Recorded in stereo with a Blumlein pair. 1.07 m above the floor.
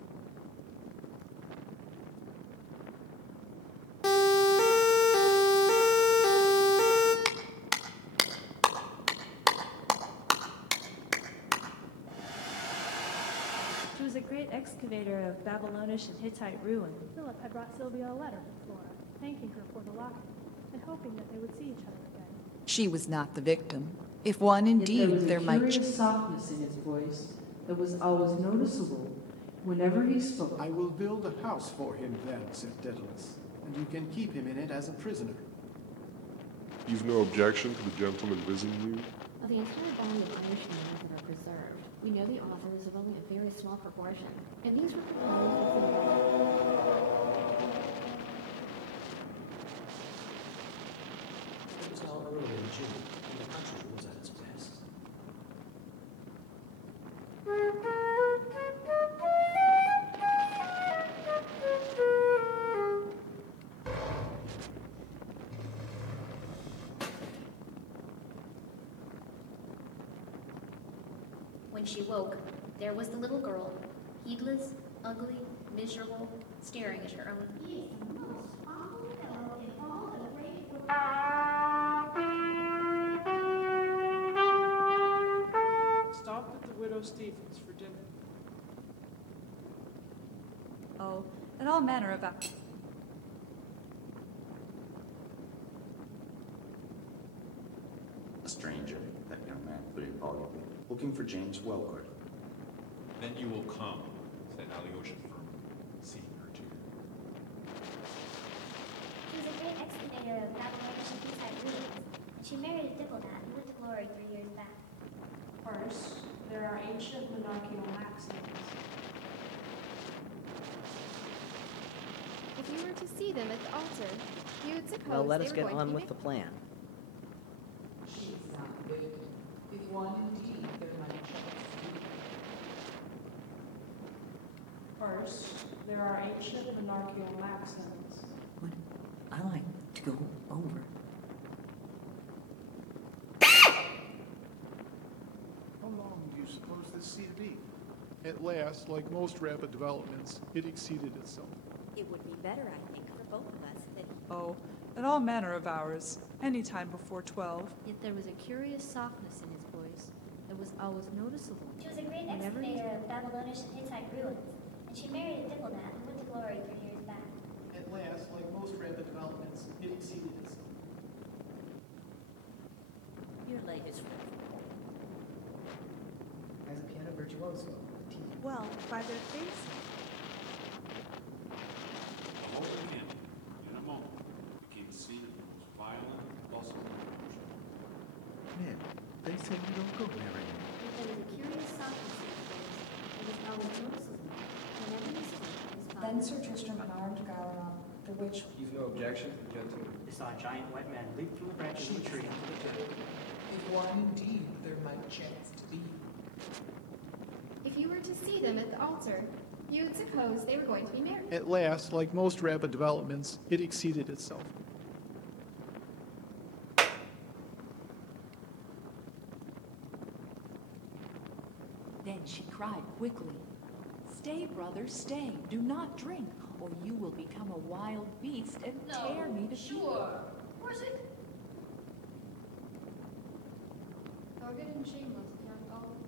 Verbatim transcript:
She was a great excavator of Babylonish and Hittite ruin. Philip had brought Sylvia a letter from Flora, thanking her for the locket, and hoping that they would see each other again. She was not the victim. If one indeed there, there might... There was a curious softness in his voice that was always noticeable whenever he spoke. I will build a house for him then, said Daedalus, and you can keep him in it as a prisoner. You've no objection to the gentleman visiting you? Well, the entire body of Irish names that are preserved. We know the authors of only a very small proportion, and these were composed It was now early in June, and the country was at its best. When she woke, there was the little girl, heedless, ugly, miserable, staring at her own. He is the most awful fellow in all the great world. Stopped at the Widow Stevens for dinner. Oh, and all manner of... A stranger, that young man put in volubly. Looking for James Wellgood. Then you will come, said Alyosha firmly, seeing her too. She was a great excavator of Babylonish and Hittite ruins. She married a diplomat who went to glory three years back. First, there are ancient monarchical maxims. If you were to see them at the altar, you would suppose well, let us get on with the plan. She is not big. If one indeed there might chance to be. First, there are ancient monarchical maxims. What? I like to go over. How long do you suppose this sea to be? At last, like most rapid developments, it exceeded itself. It would be better, I think, for both of us that he... Oh, at all manner of hours, any time before twelve. Yet there was a curious softness in his voice that was always noticeable. She was a great excavator of Babylonish and Hittite ruins, and she married a diplomat who went to glory three years back. At last, like most rapid developments, it exceeded itself. You're late as well. As a piano virtuoso. Well, by their faces. The whole camp, in a moment, became the scene of the most violent, bustling commotion. Men, they say you don't go there anymore. But there was a curious softness in his voice. It was always noticeable. Whenever he spoke, his father... Then Sir Tristram unarmed Galaron, the witch... You've no objection to the gentleman. They saw a giant white man leap from the branches of a tree into the temple. If one indeed there might chance to be. If you were to see them at the altar, you would suppose they were going to be married. At last, like most rapid developments, it exceeded itself. Then she cried quickly, "Stay, brother, stay. Do not drink, or you will become a wild beast and no, tear me to pieces." Sure. Was it? Thorgerd and shameless, young old.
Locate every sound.
4.0 s a siren: 10° left, 3.5 m
7.2 s a clap: straight ahead, 1.5 m
12.1 s a hair dryer: 15° right, 6 m
13.9 s a woman speaking: 40° left, 1.1 m
17.2 s a woman speaking: 20° right, 1.0 m
22.7 s a woman speaking: straight ahead, 0.5 m
24.8 s a woman speaking: 20° left, 2.5 m
30.6 s a man speaking: 5° left, 2 m
36.9 s a man speaking: 35° right, 0.8 m
39.4 s a woman speaking: 65° right, 0.8 m
45.0 s singing: 70° left, 1.1 m
51.8 s a man speaking: 30° left, 3.5 m
57.5 s a flute: 15° left, 1.3 m
63.9 s a sliding door: 5° right, 3.5 m
67.0 s a squeak: 5° left, 1.3 m
71.7 s a woman speaking: 30° left, 3 m
77.6 s a woman speaking: 50° right, 6 m
80.9 s a trumpet: 5° left, 3 m
86.1 s a woman speaking: 15° left, 2 m
91.0 s a woman speaking: 45° right, 1.0 m
92.4 s cutlery clinking: 15° right, 1.3 m
98.5 s a man speaking: 10° left, 3 m
103.2 s a man speaking: 25° left, 2 m
109.3 s a woman speaking: 50° right, 3 m
115.7 s a woman speaking: straight ahead, 8.5 m
122.6 s a woman speaking: 40° right, 0.8 m
125.1 s a man speaking: 50° left, 0.5 m
128.1 s a woman speaking: 40° right, 5 m
135.0 s a woman speaking: 65° left, 2 m
138.6 s a man speaking: 30° right, 1.8 m
143.4 s a drill: 5° left, 1.2 m
145.8 s a man speaking: 60° right, 1.2 m
148.2 s a man speaking: 40° right, 0.6 m
152.0 s a woman speaking: 60° left, 0.9 m
154.3 s a woman speaking: 5° left, 0.7 m
157.8 s a woman speaking: 45° right, 1.0 m
161.8 s a woman speaking: 5° left, 8.5 m
167.7 s a man speaking: 10° left, 7 m
173.5 s a man speaking: 60° left, 1.5 m
176.7 s a man speaking: 15° left, 5.5 m
178.4 s a woman speaking: 5° right, 1.4 m
182.4 s a man speaking: 60° right, 3 m
188.6 s a man speaking: 40° left, 1.5 m
190.8 s a woman speaking: 15° left, 3.5 m
196.0 s a woman speaking: straight ahead, 5.5 m
198.6 s a man speaking: 25° right, 5 m
200.1 s a man speaking: 15° right, 3.5 m
201.8 s a woman speaking: 55° left, 4 m
207.6 s a woman speaking: 70° right, 1.5 m
211.3 s a man speaking: 5° left, 0.6 m
216.8 s a clap: 25° right, 0.5 m
222.0 s a woman speaking: 10° right, 1.7 m
228.8 s a woman speaking: 25° right, 6 m
234.4 s a woman speaking: 25° right, 7 m